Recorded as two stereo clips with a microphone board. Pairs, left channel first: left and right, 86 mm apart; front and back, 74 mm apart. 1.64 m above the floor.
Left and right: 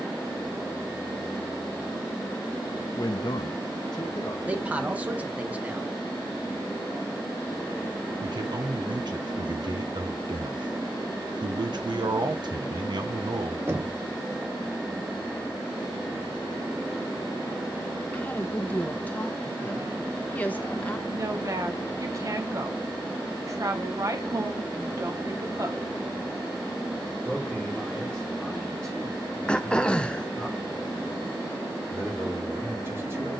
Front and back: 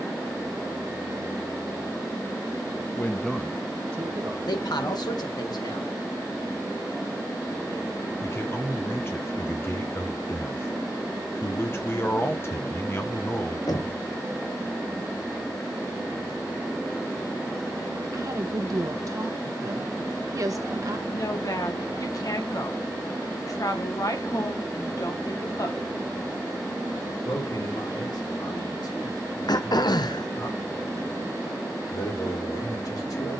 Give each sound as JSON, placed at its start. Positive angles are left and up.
{"t": 3.0, "sound": "a man speaking", "azimuth_deg": 45, "distance_m": 0.5}
{"t": 4.5, "sound": "a man speaking", "azimuth_deg": -20, "distance_m": 1.5}
{"t": 8.2, "sound": "a man speaking", "azimuth_deg": -60, "distance_m": 1.4}
{"t": 13.7, "sound": "knocking", "azimuth_deg": -30, "distance_m": 1.4}
{"t": 18.1, "sound": "a woman speaking", "azimuth_deg": 160, "distance_m": 0.9}
{"t": 21.1, "sound": "a woman speaking", "azimuth_deg": -40, "distance_m": 1.7}
{"t": 27.2, "sound": "a man speaking", "azimuth_deg": 10, "distance_m": 3.5}
{"t": 29.5, "sound": "throat clearing", "azimuth_deg": 10, "distance_m": 0.5}
{"t": 31.9, "sound": "a man speaking", "azimuth_deg": -30, "distance_m": 3.5}